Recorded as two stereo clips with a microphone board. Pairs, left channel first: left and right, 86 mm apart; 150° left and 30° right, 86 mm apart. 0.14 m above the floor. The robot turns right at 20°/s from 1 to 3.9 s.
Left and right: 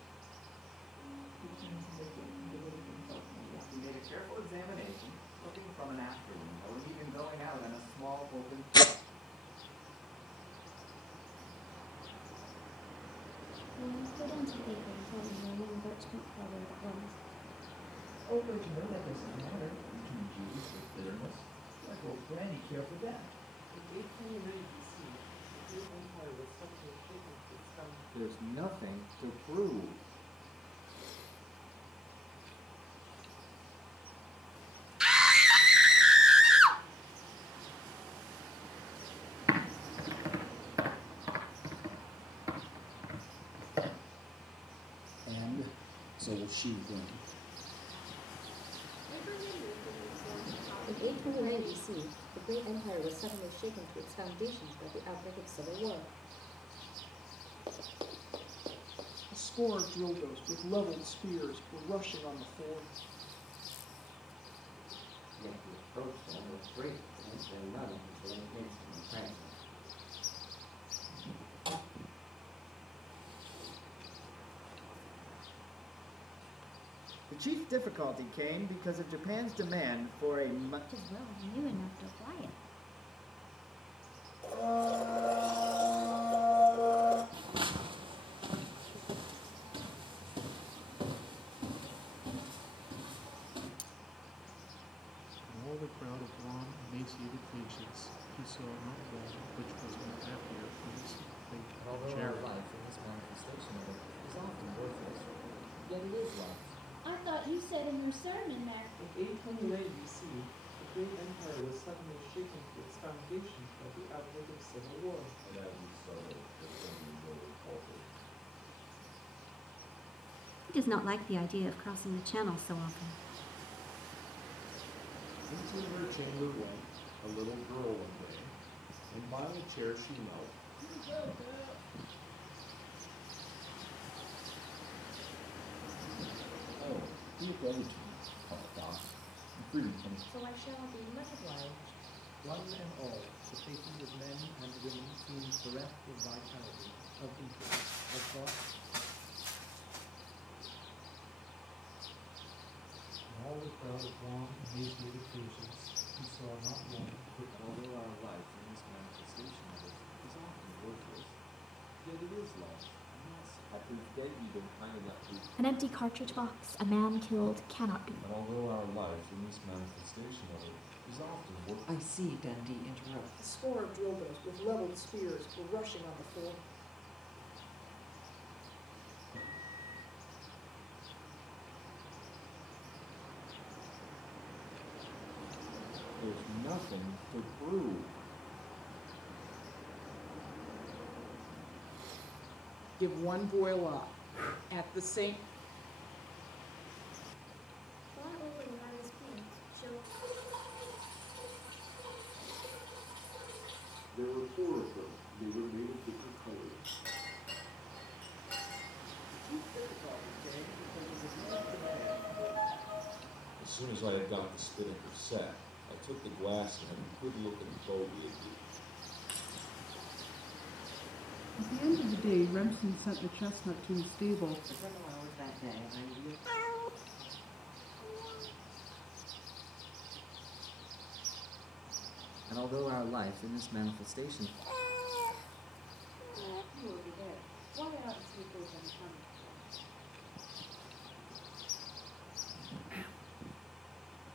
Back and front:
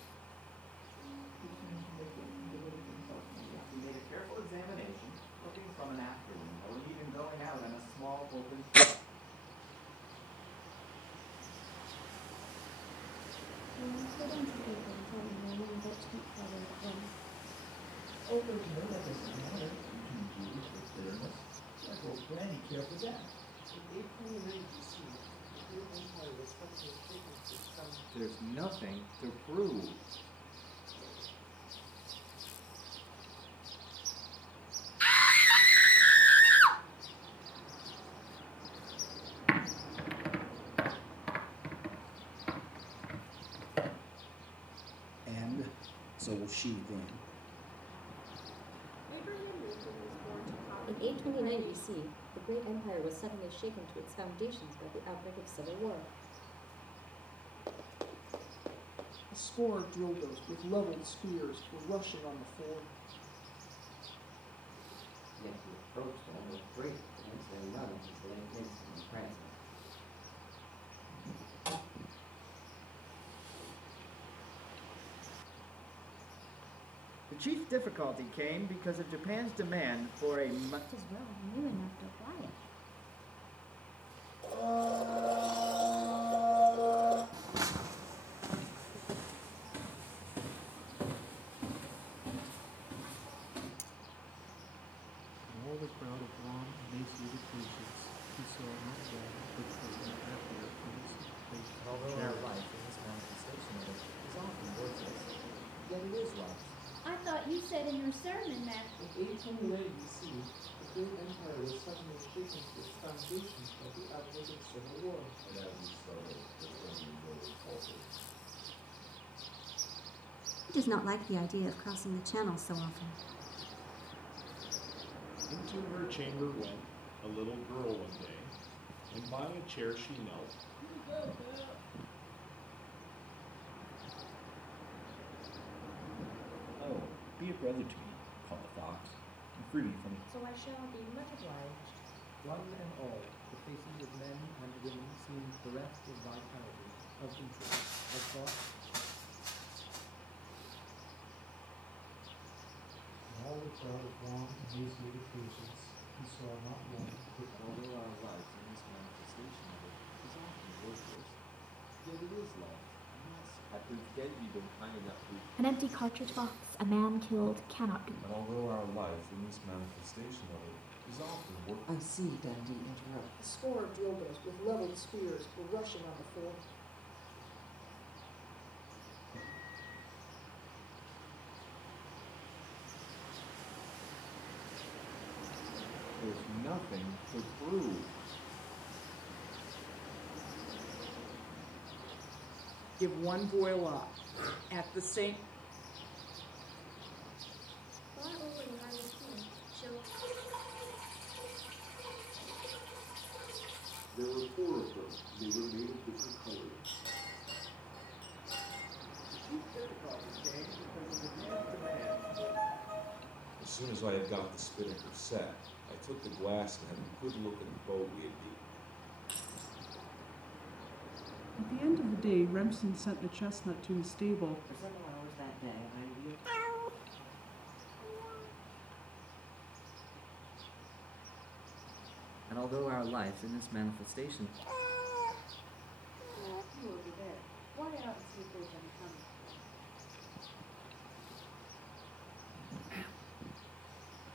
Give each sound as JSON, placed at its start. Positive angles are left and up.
{"t": 1.4, "sound": "a woman speaking", "azimuth_deg": 120, "distance_m": 4.5}
{"t": 3.7, "sound": "a man speaking", "azimuth_deg": -170, "distance_m": 8.0}
{"t": 8.7, "sound": "tearing paper", "azimuth_deg": 75, "distance_m": 0.6}
{"t": 13.8, "sound": "a woman speaking", "azimuth_deg": 175, "distance_m": 3.5}
{"t": 18.2, "sound": "a man speaking", "azimuth_deg": -160, "distance_m": 9.0}
{"t": 23.7, "sound": "a woman speaking", "azimuth_deg": -160, "distance_m": 8.5}
{"t": 28.1, "sound": "a man speaking", "azimuth_deg": -115, "distance_m": 3.0}
{"t": 35.0, "sound": "a scream", "azimuth_deg": -160, "distance_m": 1.1}
{"t": 39.5, "sound": "typing on a keyboard", "azimuth_deg": -125, "distance_m": 2.0}
{"t": 45.3, "sound": "a man speaking", "azimuth_deg": -80, "distance_m": 2.0}
{"t": 49.1, "sound": "a woman speaking", "azimuth_deg": 115, "distance_m": 2.0}
{"t": 50.9, "sound": "a woman speaking", "azimuth_deg": -60, "distance_m": 1.8}
{"t": 57.7, "sound": "running footsteps", "azimuth_deg": -80, "distance_m": 1.8}
{"t": 59.3, "sound": "a woman speaking", "azimuth_deg": 170, "distance_m": 3.0}
{"t": 65.4, "sound": "a man speaking", "azimuth_deg": -165, "distance_m": 8.0}
{"t": 71.7, "sound": "a thud", "azimuth_deg": -100, "distance_m": 6.0}
{"t": 77.3, "sound": "a man speaking", "azimuth_deg": -80, "distance_m": 1.6}
{"t": 80.9, "sound": "a woman speaking", "azimuth_deg": 150, "distance_m": 1.5}
{"t": 84.4, "sound": "a blender", "azimuth_deg": 155, "distance_m": 3.0}
{"t": 87.3, "sound": "footsteps", "azimuth_deg": -70, "distance_m": 0.8}
{"t": 93.8, "sound": "cutlery clinking", "azimuth_deg": 95, "distance_m": 1.6}
{"t": 95.5, "sound": "a man speaking", "azimuth_deg": 15, "distance_m": 1.2}
{"t": 101.8, "sound": "a man speaking", "azimuth_deg": -85, "distance_m": 3.5}
{"t": 107.0, "sound": "a woman speaking", "azimuth_deg": -100, "distance_m": 4.0}
{"t": 109.0, "sound": "a woman speaking", "azimuth_deg": 175, "distance_m": 7.5}
{"t": 115.4, "sound": "a man speaking", "azimuth_deg": -165, "distance_m": 4.0}
{"t": 120.7, "sound": "a woman speaking", "azimuth_deg": 155, "distance_m": 1.2}
{"t": 125.5, "sound": "a man speaking", "azimuth_deg": -130, "distance_m": 3.0}
{"t": 130.8, "sound": "a child speaking", "azimuth_deg": 130, "distance_m": 2.5}
{"t": 136.8, "sound": "a man speaking", "azimuth_deg": -90, "distance_m": 2.5}
{"t": 140.3, "sound": "a woman speaking", "azimuth_deg": 125, "distance_m": 2.5}
{"t": 142.4, "sound": "a man speaking", "azimuth_deg": -160, "distance_m": 2.5}
{"t": 147.6, "sound": "crumpling", "azimuth_deg": -155, "distance_m": 9.0}
{"t": 153.3, "sound": "a man speaking", "azimuth_deg": 170, "distance_m": 8.5}
{"t": 157.5, "sound": "a man speaking", "azimuth_deg": 175, "distance_m": 3.5}
{"t": 163.7, "sound": "a man speaking", "azimuth_deg": -115, "distance_m": 4.0}
{"t": 165.6, "sound": "a woman speaking", "azimuth_deg": 20, "distance_m": 1.1}
{"t": 168.2, "sound": "a man speaking", "azimuth_deg": -90, "distance_m": 4.0}
{"t": 171.9, "sound": "a woman speaking", "azimuth_deg": -170, "distance_m": 4.0}
{"t": 173.4, "sound": "a woman speaking", "azimuth_deg": 145, "distance_m": 3.0}
{"t": 179.3, "sound": "a microwave", "azimuth_deg": -150, "distance_m": 3.5}
{"t": 186.2, "sound": "a man speaking", "azimuth_deg": -100, "distance_m": 2.5}
{"t": 193.0, "sound": "a woman speaking", "azimuth_deg": 95, "distance_m": 1.7}
{"t": 194.3, "sound": "breathing", "azimuth_deg": 165, "distance_m": 5.5}
{"t": 198.2, "sound": "a woman speaking", "azimuth_deg": 50, "distance_m": 2.5}
{"t": 200.0, "sound": "dripping", "azimuth_deg": -120, "distance_m": 4.0}
{"t": 204.1, "sound": "a man speaking", "azimuth_deg": -130, "distance_m": 6.5}
{"t": 206.8, "sound": "a clink", "azimuth_deg": 165, "distance_m": 9.0}
{"t": 209.3, "sound": "a man speaking", "azimuth_deg": -130, "distance_m": 6.0}
{"t": 211.5, "sound": "a violin", "azimuth_deg": -95, "distance_m": 5.5}
{"t": 213.6, "sound": "a man speaking", "azimuth_deg": -85, "distance_m": 3.0}
{"t": 219.3, "sound": "keys jangling", "azimuth_deg": 175, "distance_m": 7.5}
{"t": 221.6, "sound": "a woman speaking", "azimuth_deg": 80, "distance_m": 1.4}
{"t": 224.7, "sound": "a man speaking", "azimuth_deg": -165, "distance_m": 9.5}
{"t": 226.4, "sound": "a cat meowing", "azimuth_deg": 40, "distance_m": 1.1}
{"t": 232.5, "sound": "a man speaking", "azimuth_deg": -95, "distance_m": 1.6}
{"t": 234.6, "sound": "a cat meowing", "azimuth_deg": 110, "distance_m": 0.9}
{"t": 236.7, "sound": "a woman speaking", "azimuth_deg": -135, "distance_m": 7.0}
{"t": 242.9, "sound": "whispering", "azimuth_deg": -65, "distance_m": 1.0}